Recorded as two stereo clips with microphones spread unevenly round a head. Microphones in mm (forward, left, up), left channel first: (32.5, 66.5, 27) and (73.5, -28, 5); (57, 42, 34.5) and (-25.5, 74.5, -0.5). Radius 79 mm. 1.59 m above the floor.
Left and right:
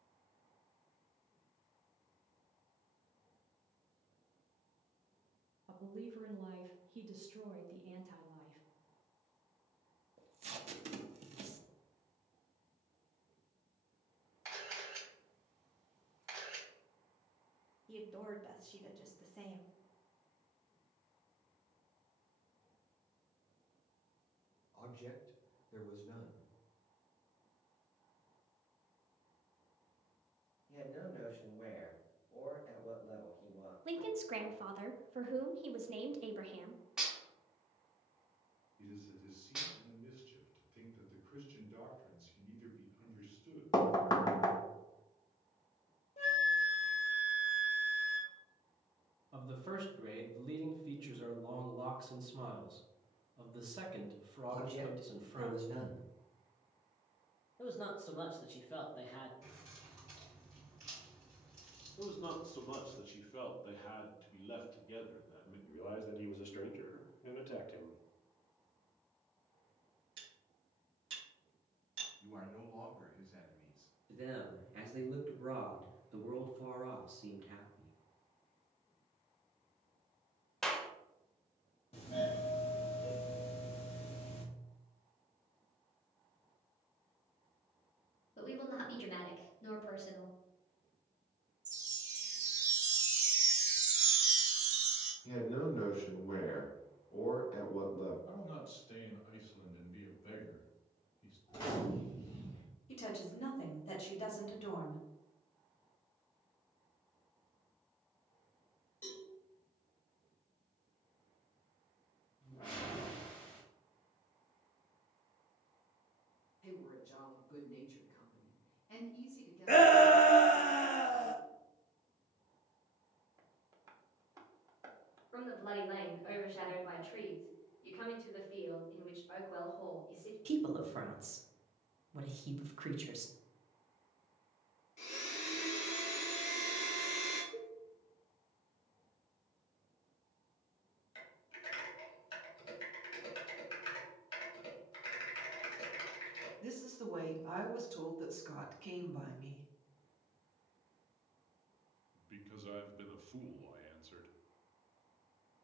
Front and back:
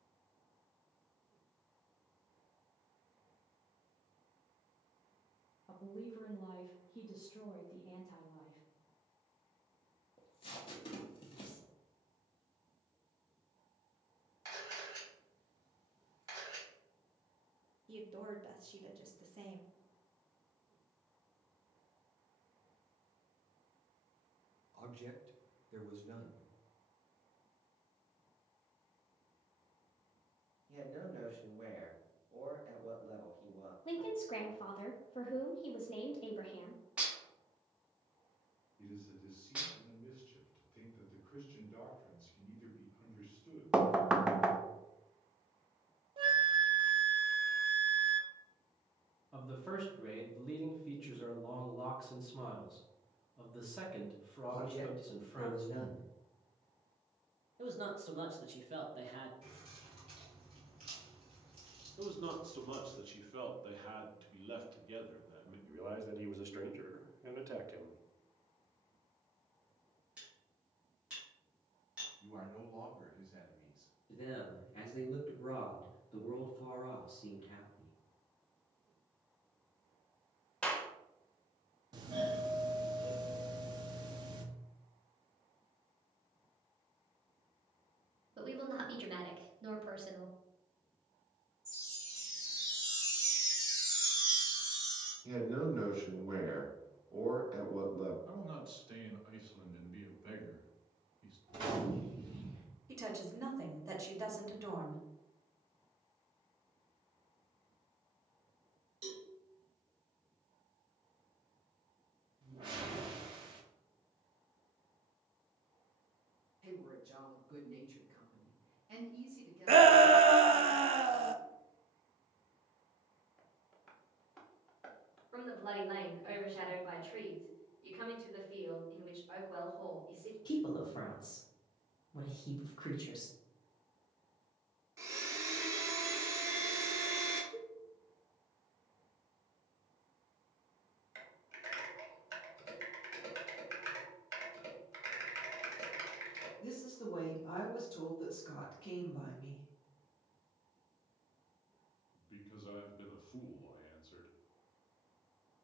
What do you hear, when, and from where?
5.7 s a woman speaking: 65° right, 0.5 m
10.2 s tape being pulled: 45° right, 0.6 m
14.4 s a camera shutter: 130° right, 1.3 m
17.9 s a woman speaking: 155° right, 0.7 m
24.7 s a man speaking: 165° left, 0.8 m
30.7 s a man speaking: 155° left, 1.2 m
33.9 s a woman speaking: 80° right, 0.6 m
37.0 s dishes clattering: 40° left, 0.8 m
38.8 s a man speaking: 110° right, 1.4 m
43.7 s knocking: 70° left, 0.5 m
46.2 s a flute: 120° left, 0.6 m
49.3 s a man speaking: 120° right, 0.7 m
54.5 s a man speaking: 35° right, 1.5 m
57.6 s a man speaking: 175° right, 0.8 m
59.4 s keys jangling: 145° right, 1.3 m
62.0 s a man speaking: straight behind, 0.8 m
65.7 s a man speaking: 110° left, 0.9 m
70.2 s cutlery clinking: 95° right, 0.9 m
72.2 s a man speaking: 160° right, 1.4 m
74.1 s a man speaking: 75° right, 0.9 m
80.6 s a clap: 35° left, 0.7 m
81.9 s a doorbell: 160° left, 0.6 m
88.4 s a woman speaking: 125° left, 1.3 m
91.7 s a chime: 95° right, 0.6 m
95.2 s a man speaking: 115° left, 1.7 m
98.2 s a man speaking: 120° left, 1.7 m
101.5 s a gunshot: 115° left, 1.4 m
102.9 s a woman speaking: 100° left, 1.3 m
109.0 s a cowbell: 160° left, 1.1 m
112.4 s a whoosh: 175° left, 0.7 m
116.6 s a woman speaking: 130° left, 1.3 m
119.7 s a shout: 155° left, 0.5 m
123.4 s tapping: 15° right, 0.7 m
125.3 s a woman speaking: 165° left, 1.6 m
130.4 s a woman speaking: 50° right, 0.8 m
135.0 s a blender: 105° left, 1.0 m
137.5 s a cowbell: 140° right, 0.7 m
141.2 s typing on a keyboard: 95° left, 1.5 m
146.6 s a woman speaking: 50° right, 0.8 m
152.2 s a man speaking: 40° right, 0.6 m